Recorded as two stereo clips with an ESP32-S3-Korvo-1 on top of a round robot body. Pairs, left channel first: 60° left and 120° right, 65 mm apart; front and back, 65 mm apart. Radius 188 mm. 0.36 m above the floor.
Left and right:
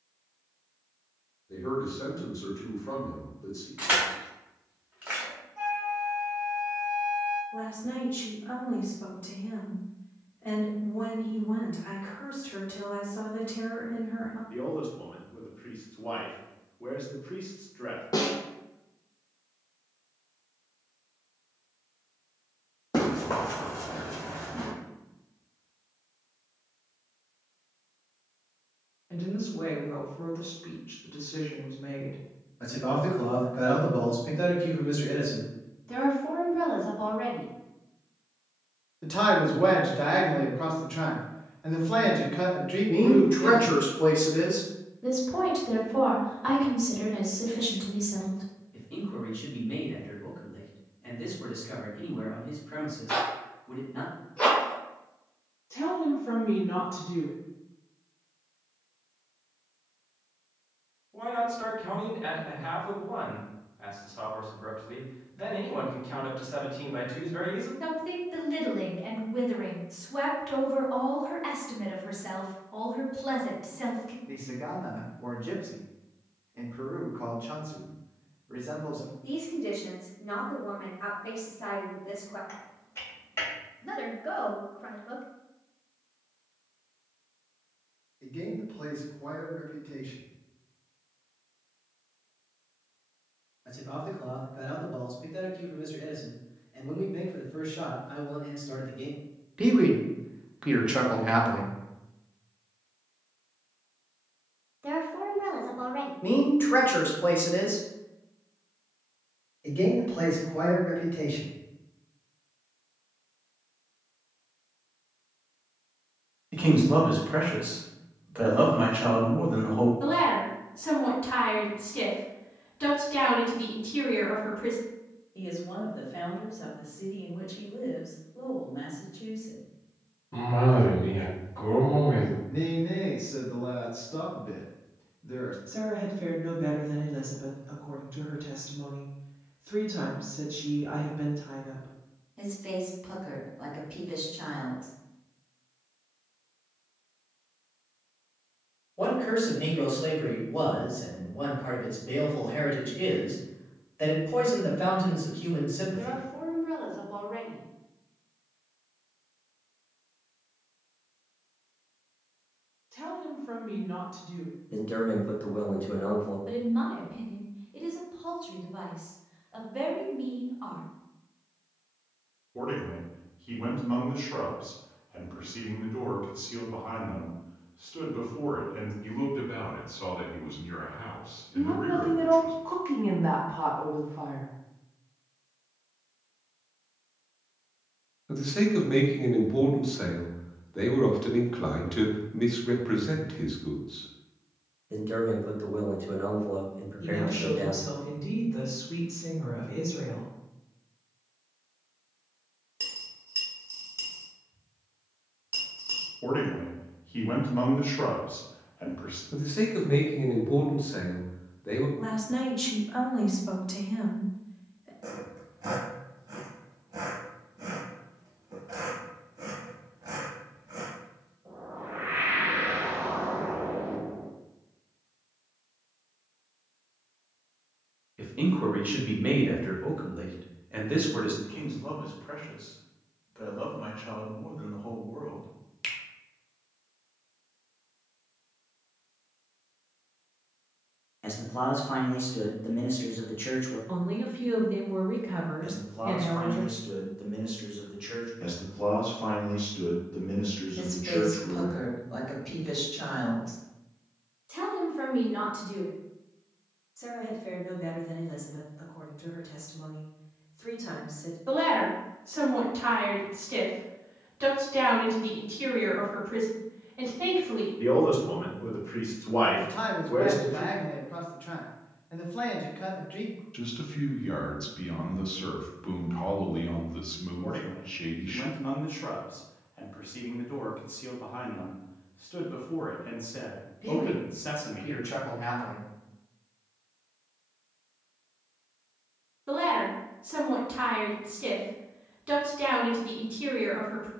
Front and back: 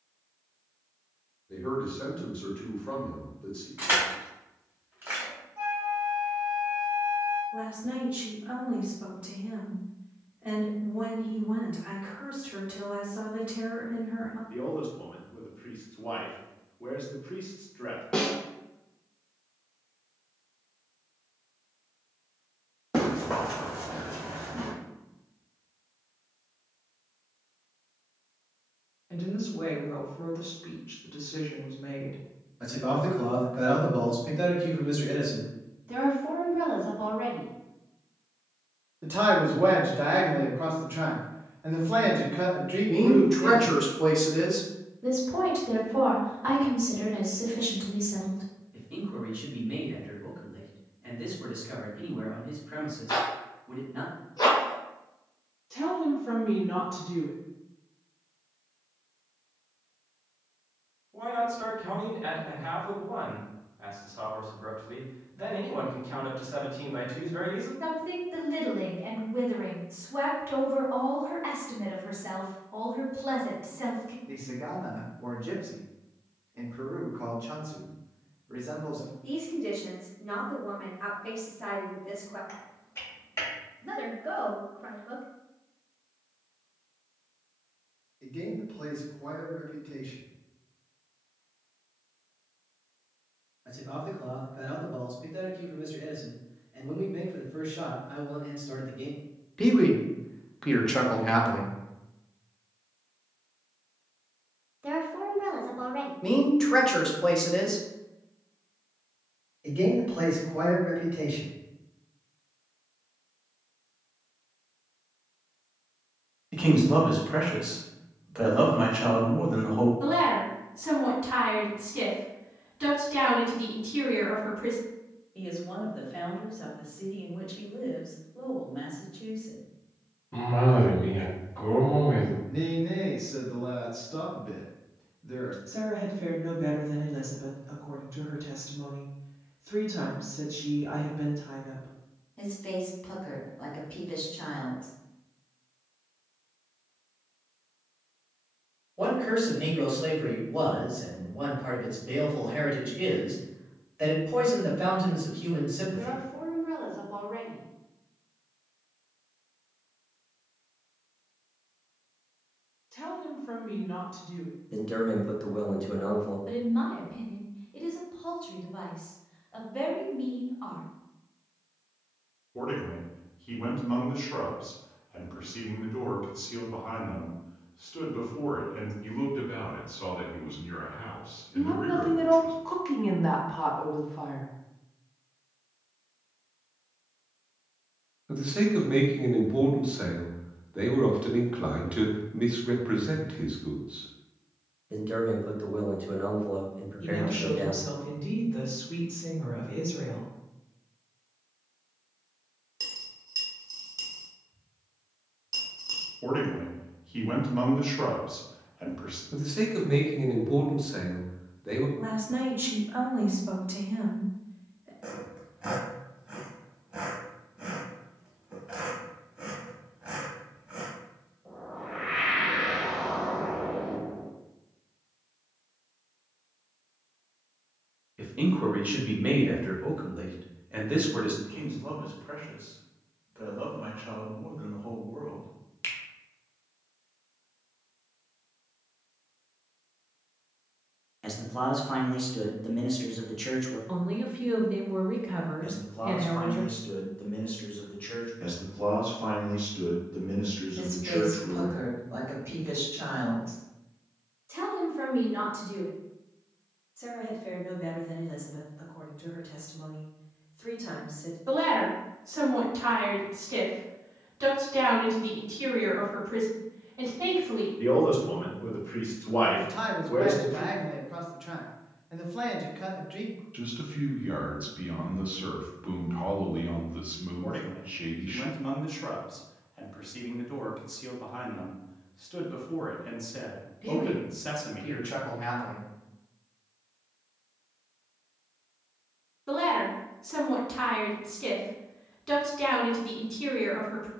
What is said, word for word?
They heard a sentence or two from him, but see. Last night she only spoke to him, and when he went I cursed her till I saw the terror in her eye. The oldest woman, or the priest's wife, wears the priest's dress. And in this way, without further speech, the decision was made. I took off the cloth, got out the balls, picked out a cue for Mister Edison. There are four umbrellas up already. The tie was wedged diagonally across the track, and the flange had cut a deep mean, groove. treacherous in place it is. This point, therefore, I considered as sufficiently settled. If inquiry should be made after Wolkenlicht, and this were discovered anywhere on his premises, would it not... Tell him from me not to do it. Why not start counting at a half of one? Asked the Sawhorse abruptly. Then anyone can count up to seventeen by twos very easily. Something belittling and withering swept over all her estimate of herself, all her pleasant self... The Sagana, or gypsy, in Peru called Chansu, resembles... These conditions, not the woman, outface society with this que... Let her go, cried Hook. It gained the place quite a reputation. I took off the cloth, got out the balls, picked out a cue for Mister Edison, and when we banked for the first shot, I won and started the game. Pee-wee! Peter chuckled happily. There are four umbrellas up already. Mean, treacherous place it is. It gained the place quite a reputation. The king's love is precious, but I love my child more than the whole... The latter, somewhat tired and stiff, ducked down into the interior of her prison. He is one of the founders of the city in which he lives, Lowell, Massachusetts. Madre mia, como me... Nay, nay, said the lad, stop a bit. There are... Sarah had fared no better than Elizabeth, according to her testimony. Three times, said she, I have been tied up. His face puckered like a peevish child's. One curse of Negro slavery was, and one part of its baleful heritage is, that it poisoned the fountains of human sympathy. There are four umbrellas up already. Tell him from me not to do it. And Durham put the will into an envelope. But in my opinion, it is a paltry device, a very mean art. Accordingly, he went among the shrubs, and perceiving the door concealed behind them, stood before it, and he looked about and saw that he was near a house, in you the have rear nothing of which at all was cooking in that pot over the fire. For the sake of making an important sale, they were often inclined to misrepresent his goods. Then Durham put the will into an envelope and prepared to go down. He now showed himself indeed the sweet singer of Israel. Accordingly, he went among the shrubs, and perceived... For the sake of making an important sale, they were... Last night she only spoke to him. If inquiry should be made after Wolkenlicht, and this were to... The king's love is precious, but I love my child more than the whole world. As the plows finally stood, the ministers of the church were... Only a few of them were recovered. As the plows finally stood, the ministers of the church... As the plows finally stood, the ministers of the church were... His face puckered like a peevish child's. Tell him from me not to do it. Sarah had fared no better than Elizabeth, according to her testimony. Three times said... The latter, somewhat tired and stiff, ducked down into the interior of her prison, and thankfully... The oldest woman, or the priest's wife... The tie was wedged diagonally across the track, and the flange had cut a deep... Just a few yards beyond the surf boomed hollowly on the smooth, Accordingly, shady... He went among the shrubs, and perceiving the door concealed behind them, stood before it and said, Open, sesame. Peter chuckled happily. The latter, somewhat tired and stiff, ducked down into the interior of her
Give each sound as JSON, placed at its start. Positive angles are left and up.
{"t": 1.5, "sound": "a man speaking", "azimuth_deg": 70, "distance_m": 1.3}
{"t": 3.8, "sound": "crushing", "azimuth_deg": -165, "distance_m": 1.6}
{"t": 5.6, "sound": "a flute", "azimuth_deg": 160, "distance_m": 1.5}
{"t": 7.5, "sound": "a woman speaking", "azimuth_deg": 120, "distance_m": 1.5}
{"t": 14.5, "sound": "a man speaking", "azimuth_deg": 25, "distance_m": 1.1}
{"t": 18.1, "sound": "a snare drum", "azimuth_deg": 80, "distance_m": 0.6}
{"t": 22.9, "sound": "running footsteps", "azimuth_deg": 80, "distance_m": 1.2}
{"t": 29.1, "sound": "a woman speaking", "azimuth_deg": 35, "distance_m": 0.9}
{"t": 32.6, "sound": "a man speaking", "azimuth_deg": 100, "distance_m": 1.7}
{"t": 35.9, "sound": "a woman speaking", "azimuth_deg": 130, "distance_m": 1.8}
{"t": 39.0, "sound": "a man speaking", "azimuth_deg": 135, "distance_m": 1.1}
{"t": 42.9, "sound": "a woman speaking", "azimuth_deg": 85, "distance_m": 1.0}
{"t": 45.0, "sound": "a woman speaking", "azimuth_deg": 155, "distance_m": 1.5}
{"t": 48.7, "sound": "a man speaking", "azimuth_deg": 125, "distance_m": 1.7}
{"t": 53.1, "sound": "a zipper", "azimuth_deg": -15, "distance_m": 0.7}
{"t": 55.7, "sound": "a woman speaking", "azimuth_deg": 90, "distance_m": 1.2}
{"t": 61.1, "sound": "a man speaking", "azimuth_deg": 170, "distance_m": 1.6}
{"t": 67.8, "sound": "a woman speaking", "azimuth_deg": 150, "distance_m": 1.6}
{"t": 74.3, "sound": "a man speaking", "azimuth_deg": -150, "distance_m": 1.5}
{"t": 79.2, "sound": "a woman speaking", "azimuth_deg": 75, "distance_m": 1.2}
{"t": 82.5, "sound": "typing on a keyboard", "azimuth_deg": 30, "distance_m": 1.2}
{"t": 83.8, "sound": "a woman speaking", "azimuth_deg": 135, "distance_m": 1.0}
{"t": 88.2, "sound": "a man speaking", "azimuth_deg": 40, "distance_m": 1.4}
{"t": 93.7, "sound": "a man speaking", "azimuth_deg": 130, "distance_m": 1.5}
{"t": 99.6, "sound": "a man speaking", "azimuth_deg": -65, "distance_m": 0.8}
{"t": 104.8, "sound": "a woman speaking", "azimuth_deg": -145, "distance_m": 0.9}
{"t": 106.2, "sound": "a woman speaking", "azimuth_deg": 75, "distance_m": 0.9}
{"t": 109.6, "sound": "a man speaking", "azimuth_deg": 120, "distance_m": 1.8}
{"t": 116.5, "sound": "a man speaking", "azimuth_deg": -125, "distance_m": 1.2}
{"t": 120.0, "sound": "a woman speaking", "azimuth_deg": 105, "distance_m": 1.9}
{"t": 125.3, "sound": "a woman speaking", "azimuth_deg": 70, "distance_m": 1.5}
{"t": 130.3, "sound": "a cough", "azimuth_deg": 45, "distance_m": 1.8}
{"t": 132.5, "sound": "a man speaking", "azimuth_deg": 85, "distance_m": 1.0}
{"t": 135.7, "sound": "a woman speaking", "azimuth_deg": -160, "distance_m": 1.7}
{"t": 142.4, "sound": "a woman speaking", "azimuth_deg": -55, "distance_m": 1.4}
{"t": 149.0, "sound": "a man speaking", "azimuth_deg": 115, "distance_m": 1.9}
{"t": 155.9, "sound": "a woman speaking", "azimuth_deg": 175, "distance_m": 1.3}
{"t": 162.9, "sound": "a woman speaking", "azimuth_deg": -60, "distance_m": 0.9}
{"t": 164.7, "sound": "a man speaking", "azimuth_deg": 65, "distance_m": 0.8}
{"t": 166.5, "sound": "a woman speaking", "azimuth_deg": -60, "distance_m": 1.1}
{"t": 172.6, "sound": "a man speaking", "azimuth_deg": -70, "distance_m": 1.5}
{"t": 179.0, "sound": "a man speaking", "azimuth_deg": 40, "distance_m": 1.8}
{"t": 181.6, "sound": "a woman speaking", "azimuth_deg": -90, "distance_m": 1.0}
{"t": 188.3, "sound": "a man speaking", "azimuth_deg": 135, "distance_m": 0.8}
{"t": 194.9, "sound": "a man speaking", "azimuth_deg": -130, "distance_m": 0.9}
{"t": 197.0, "sound": "a woman speaking", "azimuth_deg": 55, "distance_m": 1.8}
{"t": 202.8, "sound": "a dropped coin", "azimuth_deg": -170, "distance_m": 0.8}
{"t": 206.2, "sound": "a man speaking", "azimuth_deg": 100, "distance_m": 1.0}
{"t": 209.3, "sound": "a man speaking", "azimuth_deg": 105, "distance_m": 0.9}
{"t": 212.0, "sound": "a woman speaking", "azimuth_deg": 145, "distance_m": 1.0}
{"t": 215.0, "sound": "sawing", "azimuth_deg": -105, "distance_m": 0.6}
{"t": 221.4, "sound": "a whoosh", "azimuth_deg": -95, "distance_m": 0.9}
{"t": 228.2, "sound": "a man speaking", "azimuth_deg": -145, "distance_m": 1.0}
{"t": 231.4, "sound": "a man speaking", "azimuth_deg": 135, "distance_m": 1.4}
{"t": 235.8, "sound": "a finger snap", "azimuth_deg": -25, "distance_m": 0.7}
{"t": 241.2, "sound": "a man speaking", "azimuth_deg": 85, "distance_m": 1.0}
{"t": 243.9, "sound": "a woman speaking", "azimuth_deg": -130, "distance_m": 0.8}
{"t": 245.6, "sound": "a man speaking", "azimuth_deg": -50, "distance_m": 1.1}
{"t": 248.4, "sound": "a man speaking", "azimuth_deg": 115, "distance_m": 1.0}
{"t": 250.8, "sound": "a woman speaking", "azimuth_deg": 150, "distance_m": 1.4}
{"t": 254.5, "sound": "a woman speaking", "azimuth_deg": -175, "distance_m": 1.4}
{"t": 257.0, "sound": "a woman speaking", "azimuth_deg": 50, "distance_m": 1.8}
{"t": 261.5, "sound": "a woman speaking", "azimuth_deg": -165, "distance_m": 1.4}
{"t": 267.8, "sound": "a man speaking", "azimuth_deg": 35, "distance_m": 1.2}
{"t": 269.6, "sound": "a man speaking", "azimuth_deg": 100, "distance_m": 0.9}
{"t": 273.5, "sound": "a man speaking", "azimuth_deg": 130, "distance_m": 0.9}
{"t": 277.4, "sound": "a man speaking", "azimuth_deg": 80, "distance_m": 1.0}
{"t": 283.8, "sound": "a man speaking", "azimuth_deg": 55, "distance_m": 1.9}
{"t": 289.5, "sound": "a woman speaking", "azimuth_deg": -75, "distance_m": 1.5}